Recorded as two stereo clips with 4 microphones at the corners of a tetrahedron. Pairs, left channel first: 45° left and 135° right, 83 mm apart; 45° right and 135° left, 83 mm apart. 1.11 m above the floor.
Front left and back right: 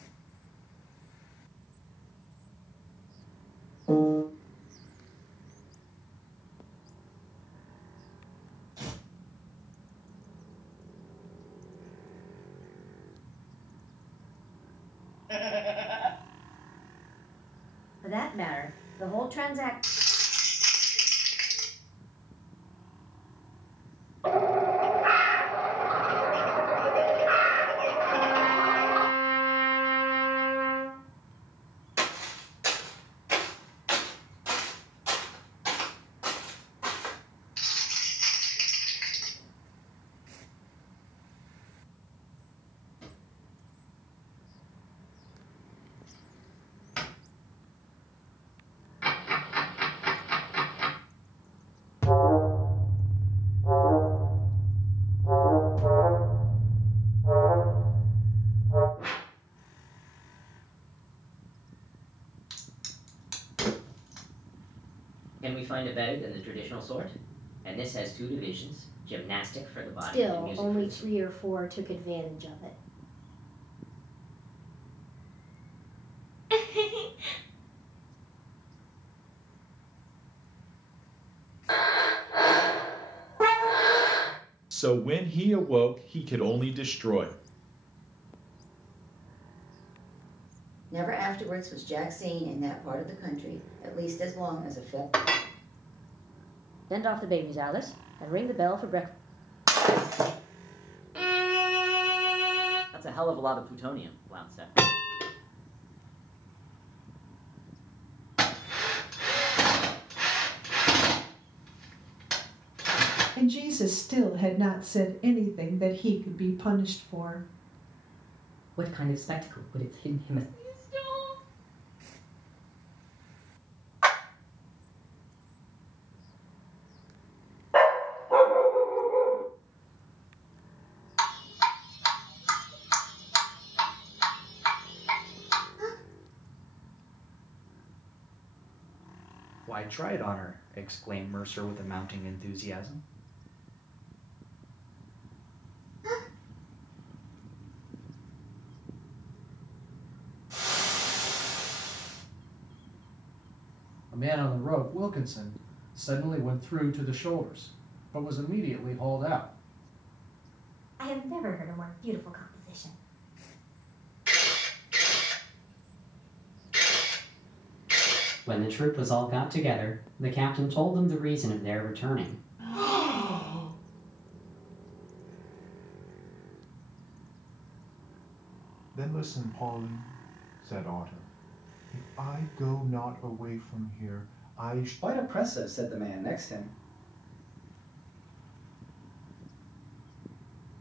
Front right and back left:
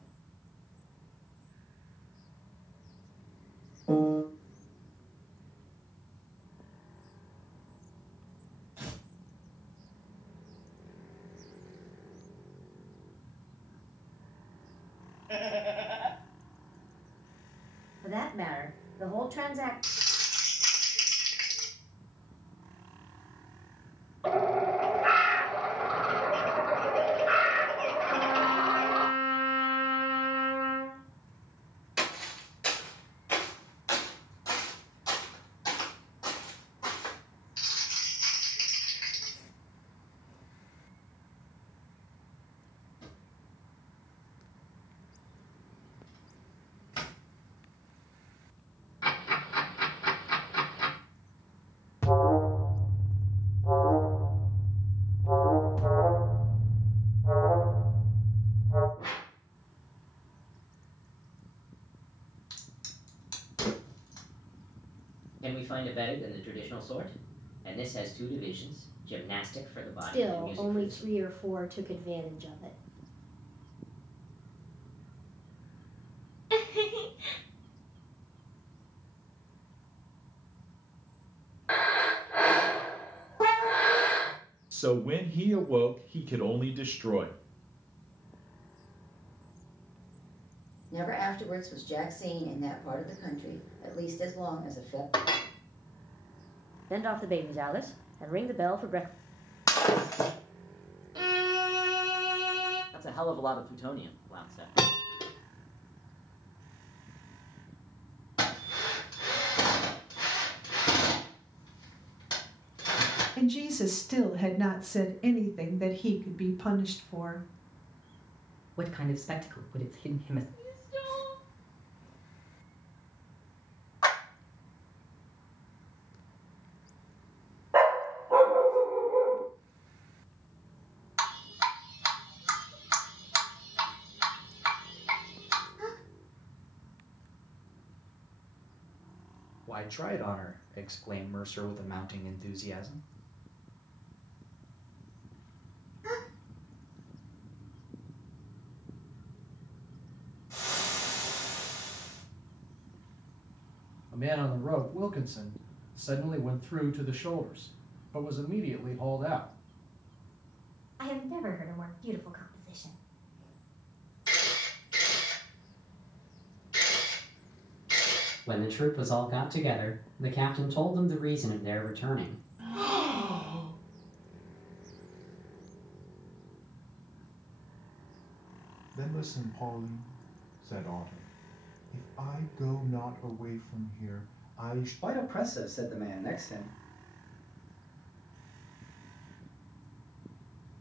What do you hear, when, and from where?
3.9 s a piano: 10° left, 1.1 m
8.8 s tearing paper: 165° right, 1.1 m
15.3 s laughter: 165° right, 1.0 m
18.0 s a woman speaking: 100° left, 0.9 m
19.8 s crumpling: 170° left, 0.9 m
24.2 s a bird: 145° right, 1.0 m
28.1 s a trumpet: 65° right, 2 m
32.0 s footsteps: 145° right, 1.3 m; by 37.1 s 65° right, 3.5 m
37.6 s crumpling: 35° right, 1.8 m
43.0 s a drawer: 35° right, 1.5 m
49.0 s ticking: 30° right, 1.4 m
52.0 s an alarm: straight ahead, 0.6 m
55.8 s an alarm: 130° right, 1.2 m
59.0 s a whoosh: 50° right, 3 m
62.5 s a crack: 50° right, 1.6 m
65.4 s a man speaking: 70° right, 1.2 m
70.0 s a woman speaking: 175° right, 0.9 m
76.5 s a giggle: 65° right, 1.4 m
81.7 s breathing: 25° left, 0.5 m
83.4 s a cat meowing: 70° right, 1.3 m
84.7 s a man speaking: 145° left, 0.5 m
90.9 s a woman speaking: 75° right, 1.4 m
95.1 s a clink: 30° right, 0.5 m
96.9 s a woman speaking: 165° right, 0.6 m
99.7 s breaking glass: 90° right, 0.7 m
101.2 s a violin: 155° left, 0.6 m
102.9 s a man speaking: 75° right, 0.7 m
104.8 s a bell: 20° right, 0.6 m
108.4 s a drill: 45° right, 3 m
113.4 s a woman speaking: 130° right, 0.9 m
118.8 s a man speaking: 145° right, 0.8 m
120.5 s crying: 70° right, 1.2 m
124.0 s a clap: 65° right, 2.5 m
127.7 s a dog barking: 110° left, 0.5 m
131.2 s dripping: 90° left, 1.0 m
135.8 s a gasp: 155° right, 0.6 m
139.7 s a man speaking: 20° right, 0.8 m
146.0 s a gasp: 165° right, 0.7 m
150.5 s frying: 90° right, 1.4 m
154.1 s a man speaking: 160° right, 1.0 m
161.0 s a woman speaking: 165° left, 1.3 m
164.3 s a camera shutter: 65° right, 1.7 m
168.5 s a man speaking: 65° right, 2.5 m
172.6 s a gasp: 70° left, 1.0 m
178.9 s a man speaking: 70° right, 2.5 m
185.0 s a man speaking: 90° right, 1.4 m